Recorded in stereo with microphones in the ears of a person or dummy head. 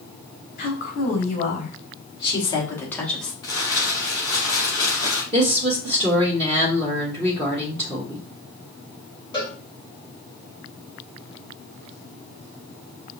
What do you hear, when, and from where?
0.6 s a woman speaking: 60° left (ahead or behind), 2.5 m; by 3.3 s 5° left (ahead or behind), 1.7 m
3.4 s crumpling: 25° left (ahead or behind), 2.5 m
5.3 s a woman speaking: 35° right (ahead or behind), 1.0 m
9.3 s a cowbell: 25° left (ahead or behind), 2.5 m